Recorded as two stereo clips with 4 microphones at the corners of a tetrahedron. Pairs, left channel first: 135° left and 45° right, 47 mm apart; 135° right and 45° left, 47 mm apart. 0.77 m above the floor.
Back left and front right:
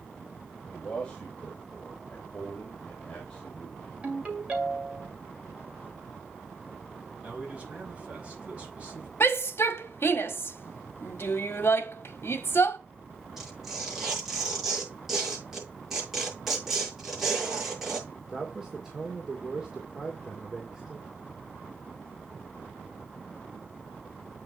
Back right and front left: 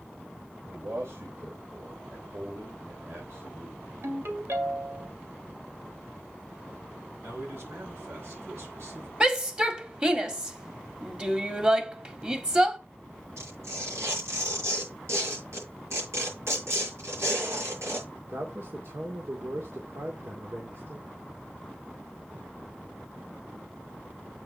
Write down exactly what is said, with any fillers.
The lawsuit, therefore, are wholly and absolutely. Now it is manifest that specific. Mister Penis, do you like pizza? Doubtless the tone of the words deprived them of any sleep.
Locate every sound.
0.7 s a man speaking: 65° left, 3 m
4.0 s a ringtone: 20° left, 3 m
7.2 s a man speaking: 20° left, 5 m
9.2 s a shout: 110° left, 1.8 m
13.4 s tearing paper: 40° left, 8 m
18.3 s a man speaking: 30° left, 2 m